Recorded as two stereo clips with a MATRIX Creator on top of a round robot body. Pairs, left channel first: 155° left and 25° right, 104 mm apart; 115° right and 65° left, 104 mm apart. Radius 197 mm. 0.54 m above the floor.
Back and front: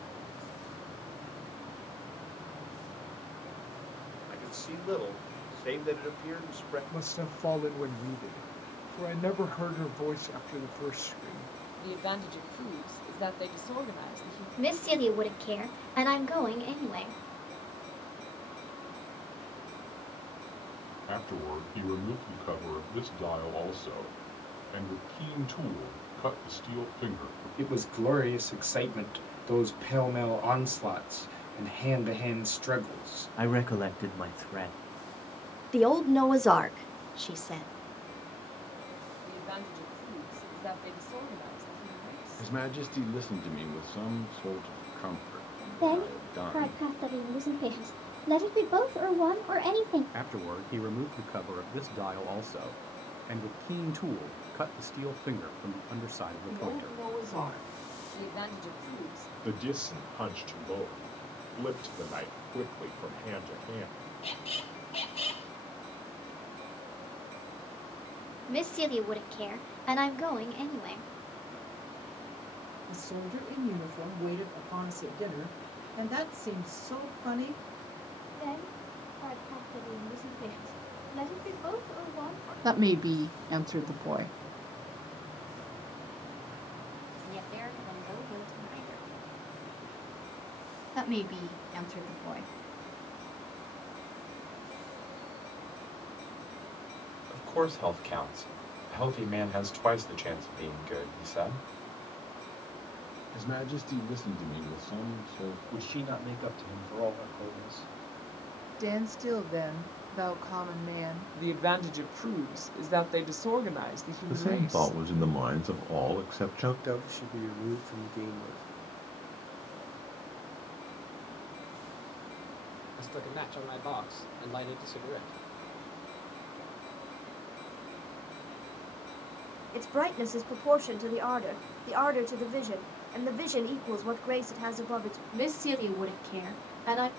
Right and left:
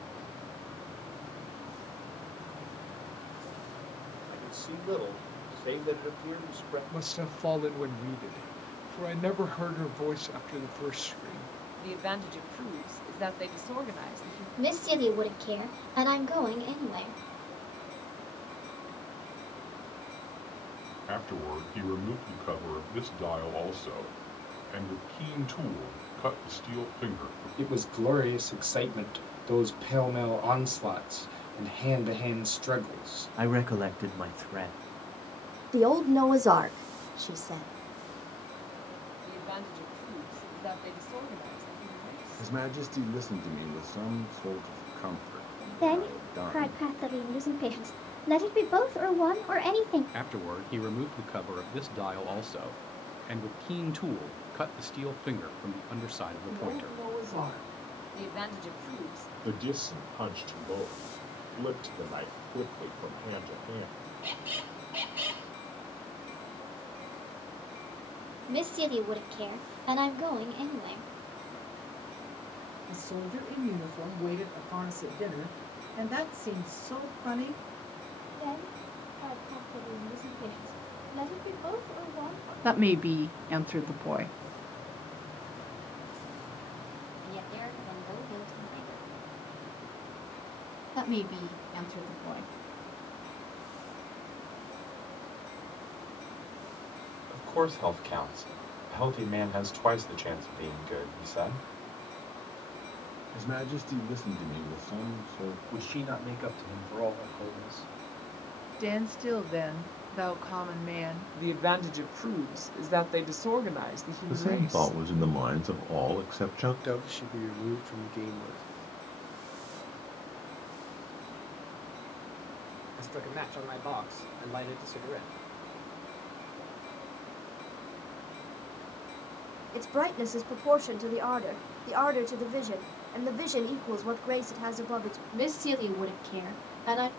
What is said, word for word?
I can see little, save that it appeared and spread. Must have fallen when we did, for I never heard her voice after the first scream. The advantage of crews is that they disorganize. Miss Celia wouldn't care, and I'm going anyway. Afterward, he removed the cover of this dial also, and with keen tool cut the steel finger. It was glorious excitement, those pell-mell onslaughts and hand-to-hand struggles. I recollected my threat. The old Noah's Ark, she said. The advantage of crews is that they disorganize the human race. His Majesty listened to me with some sort of comfort. Then, cried Prath-David, losing patience, let it be both or one or anything. Afterward, he removed the cover of this dial also, and with keen tool cut the steel finger from the underside of the pointer. The old Noah's Ark. The advantage of crews. The Disson hunched lower, flipped the knife quickly from hand to hand. Miss Celia wouldn't care, and I'm going anyway. A soldier in uniform waited upon us at dinner, and that seemed so funny. Then, cried Prath-David in losing patience, let it be both or one or... That may be, answered the boy. Yet there had been no hint in either. That may be, answered the boy. Of course health counts. A healthy man has twice the chance of being good, he said. His Majesty listened to me with some sort of... Would she not make up to him for all her coldness? Stand still, then, thou common man. The advantage of crews is that they disorganize the human race. The same race. Thought was in the minds of all except Chuck. Doubt should be removed from Gainwood. I struck a match on my box and lighted a cigarette. Its brightness is proportioned to the ardor, the ardor to the vision, and the vision equals what grace it has above its... Miss Celia wouldn't care, and I...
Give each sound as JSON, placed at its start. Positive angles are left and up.
{"t": 4.3, "sound": "a man speaking", "azimuth_deg": 75, "distance_m": 1.3}
{"t": 6.9, "sound": "a man speaking", "azimuth_deg": 150, "distance_m": 0.7}
{"t": 11.8, "sound": "a woman speaking", "azimuth_deg": 145, "distance_m": 0.8}
{"t": 14.6, "sound": "a woman speaking", "azimuth_deg": 85, "distance_m": 1.4}
{"t": 21.1, "sound": "a man speaking", "azimuth_deg": 165, "distance_m": 1.5}
{"t": 27.6, "sound": "a man speaking", "azimuth_deg": 45, "distance_m": 1.6}
{"t": 33.4, "sound": "a man speaking", "azimuth_deg": 110, "distance_m": 0.9}
{"t": 35.7, "sound": "a woman speaking", "azimuth_deg": 75, "distance_m": 0.7}
{"t": 39.2, "sound": "a woman speaking", "azimuth_deg": 45, "distance_m": 1.7}
{"t": 42.4, "sound": "a man speaking", "azimuth_deg": 90, "distance_m": 0.7}
{"t": 45.8, "sound": "a woman speaking", "azimuth_deg": -30, "distance_m": 0.8}
{"t": 50.1, "sound": "a man speaking", "azimuth_deg": -5, "distance_m": 0.6}
{"t": 56.5, "sound": "a woman speaking", "azimuth_deg": 65, "distance_m": 1.6}
{"t": 58.1, "sound": "a woman speaking", "azimuth_deg": 165, "distance_m": 1.2}
{"t": 59.4, "sound": "a man speaking", "azimuth_deg": 55, "distance_m": 0.8}
{"t": 64.2, "sound": "a squeak", "azimuth_deg": 140, "distance_m": 0.9}
{"t": 68.5, "sound": "a woman speaking", "azimuth_deg": 80, "distance_m": 1.0}
{"t": 72.9, "sound": "a woman speaking", "azimuth_deg": 20, "distance_m": 1.1}
{"t": 78.4, "sound": "a woman speaking", "azimuth_deg": 70, "distance_m": 1.8}
{"t": 82.6, "sound": "a woman speaking", "azimuth_deg": 5, "distance_m": 0.7}
{"t": 87.2, "sound": "a woman speaking", "azimuth_deg": -110, "distance_m": 1.4}
{"t": 91.0, "sound": "a woman speaking", "azimuth_deg": -115, "distance_m": 1.6}
{"t": 97.3, "sound": "a man speaking", "azimuth_deg": 65, "distance_m": 1.7}
{"t": 103.3, "sound": "a man speaking", "azimuth_deg": 125, "distance_m": 1.4}
{"t": 105.7, "sound": "a man speaking", "azimuth_deg": -5, "distance_m": 1.3}
{"t": 108.8, "sound": "a woman speaking", "azimuth_deg": -5, "distance_m": 0.7}
{"t": 111.3, "sound": "a woman speaking", "azimuth_deg": 20, "distance_m": 0.8}
{"t": 114.3, "sound": "a man speaking", "azimuth_deg": 25, "distance_m": 0.8}
{"t": 116.8, "sound": "a man speaking", "azimuth_deg": -15, "distance_m": 0.7}
{"t": 123.0, "sound": "a man speaking", "azimuth_deg": 125, "distance_m": 0.9}
{"t": 129.7, "sound": "a woman speaking", "azimuth_deg": 30, "distance_m": 0.8}
{"t": 135.3, "sound": "a woman speaking", "azimuth_deg": 30, "distance_m": 1.5}